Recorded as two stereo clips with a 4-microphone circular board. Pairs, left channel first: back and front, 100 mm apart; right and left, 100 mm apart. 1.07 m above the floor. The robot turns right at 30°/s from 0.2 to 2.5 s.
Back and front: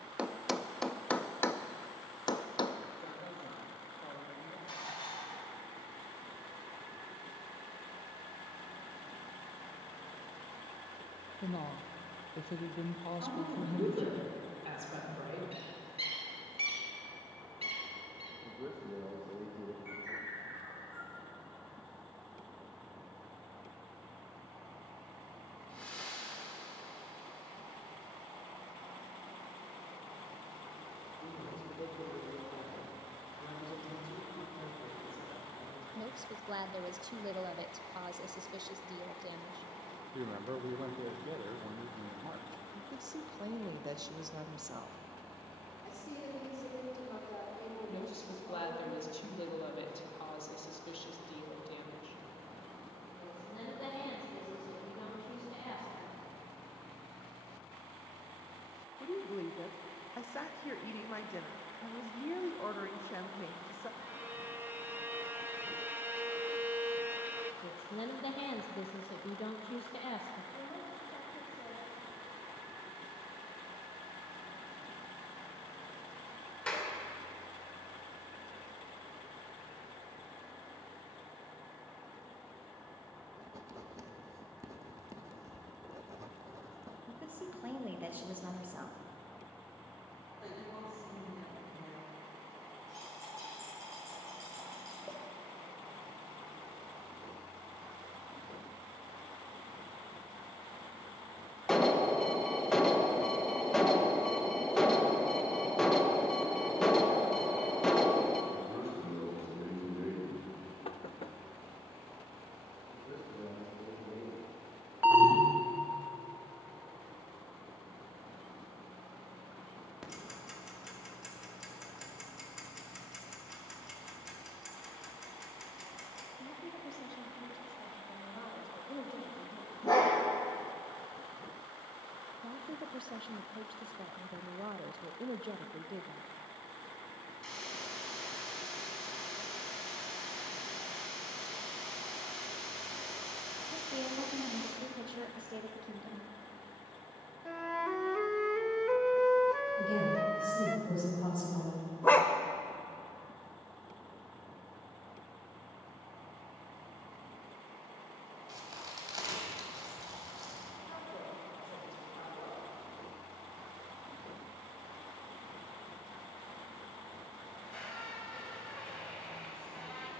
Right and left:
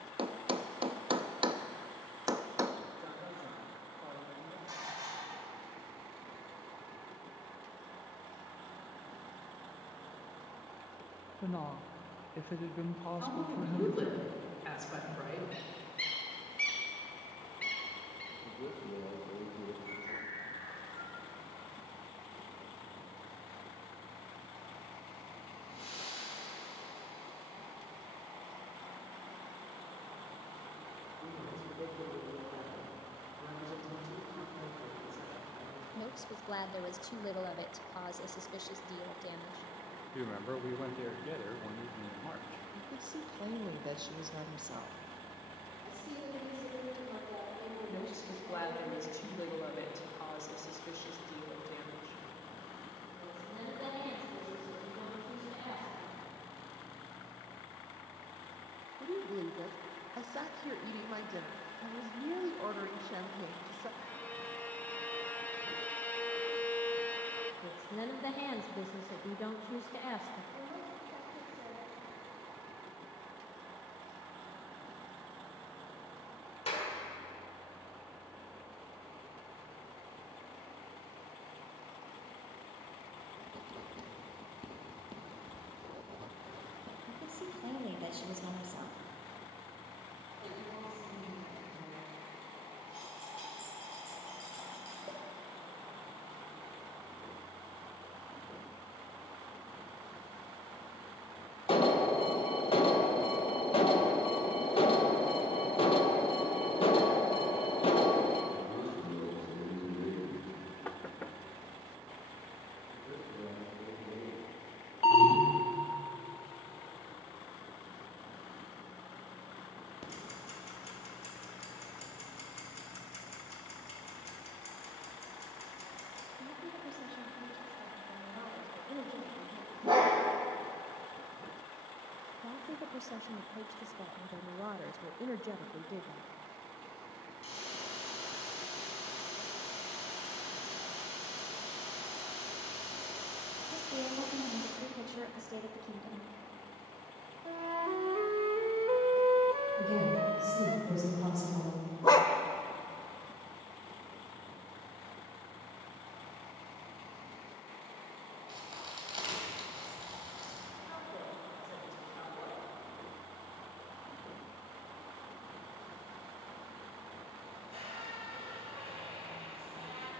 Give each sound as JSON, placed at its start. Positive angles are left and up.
{"t": 0.2, "sound": "a thud", "azimuth_deg": 75, "distance_m": 0.6}
{"t": 3.0, "sound": "a man speaking", "azimuth_deg": 150, "distance_m": 1.9}
{"t": 4.7, "sound": "dishes clattering", "azimuth_deg": 145, "distance_m": 3.0}
{"t": 11.4, "sound": "a woman speaking", "azimuth_deg": -160, "distance_m": 0.5}
{"t": 13.2, "sound": "a woman speaking", "azimuth_deg": -5, "distance_m": 3.0}
{"t": 15.5, "sound": "a bird", "azimuth_deg": -15, "distance_m": 3.0}
{"t": 18.4, "sound": "a man speaking", "azimuth_deg": -65, "distance_m": 1.3}
{"t": 19.9, "sound": "a bird", "azimuth_deg": 70, "distance_m": 3.0}
{"t": 25.7, "sound": "breathing", "azimuth_deg": -100, "distance_m": 2.5}
{"t": 31.2, "sound": "a man speaking", "azimuth_deg": 145, "distance_m": 3.5}
{"t": 36.0, "sound": "a woman speaking", "azimuth_deg": -45, "distance_m": 0.5}
{"t": 40.1, "sound": "a man speaking", "azimuth_deg": -20, "distance_m": 0.7}
{"t": 42.8, "sound": "a woman speaking", "azimuth_deg": 50, "distance_m": 0.7}
{"t": 45.8, "sound": "a woman speaking", "azimuth_deg": 120, "distance_m": 3.0}
{"t": 47.9, "sound": "a woman speaking", "azimuth_deg": -155, "distance_m": 1.6}
{"t": 53.2, "sound": "a woman speaking", "azimuth_deg": 140, "distance_m": 5.5}
{"t": 59.0, "sound": "a woman speaking", "azimuth_deg": 125, "distance_m": 0.9}
{"t": 64.0, "sound": "a violin", "azimuth_deg": -40, "distance_m": 0.5}
{"t": 67.6, "sound": "a woman speaking", "azimuth_deg": -155, "distance_m": 0.8}
{"t": 70.5, "sound": "a woman speaking", "azimuth_deg": 130, "distance_m": 2.0}
{"t": 76.7, "sound": "a clap", "azimuth_deg": -100, "distance_m": 2.5}
{"t": 83.5, "sound": "writing", "azimuth_deg": 55, "distance_m": 0.8}
{"t": 87.1, "sound": "a woman speaking", "azimuth_deg": 70, "distance_m": 1.5}
{"t": 90.4, "sound": "a woman speaking", "azimuth_deg": 90, "distance_m": 5.5}
{"t": 92.9, "sound": "cutlery clinking", "azimuth_deg": -60, "distance_m": 7.0}
{"t": 95.1, "sound": "a clink", "azimuth_deg": 100, "distance_m": 2.5}
{"t": 101.7, "sound": "an alarm", "azimuth_deg": -95, "distance_m": 1.3}
{"t": 108.5, "sound": "a man speaking", "azimuth_deg": -65, "distance_m": 4.0}
{"t": 110.8, "sound": "knocking", "azimuth_deg": -165, "distance_m": 0.6}
{"t": 112.9, "sound": "a man speaking", "azimuth_deg": 150, "distance_m": 6.0}
{"t": 115.0, "sound": "an alarm", "azimuth_deg": -70, "distance_m": 0.9}
{"t": 120.0, "sound": "ticking", "azimuth_deg": -85, "distance_m": 2.0}
{"t": 126.4, "sound": "a woman speaking", "azimuth_deg": 130, "distance_m": 2.0}
{"t": 129.8, "sound": "a dog barking", "azimuth_deg": 130, "distance_m": 4.5}
{"t": 132.4, "sound": "a woman speaking", "azimuth_deg": 30, "distance_m": 0.5}
{"t": 137.4, "sound": "a hiss", "azimuth_deg": -95, "distance_m": 3.5}
{"t": 143.7, "sound": "a woman speaking", "azimuth_deg": 40, "distance_m": 1.4}
{"t": 147.4, "sound": "a flute", "azimuth_deg": 85, "distance_m": 0.5}
{"t": 149.8, "sound": "a woman speaking", "azimuth_deg": 145, "distance_m": 7.0}
{"t": 152.0, "sound": "a dog barking", "azimuth_deg": -115, "distance_m": 1.0}
{"t": 158.5, "sound": "a crack", "azimuth_deg": 50, "distance_m": 3.0}
{"t": 160.8, "sound": "a woman speaking", "azimuth_deg": -150, "distance_m": 3.5}
{"t": 167.5, "sound": "a squeak", "azimuth_deg": 100, "distance_m": 2.5}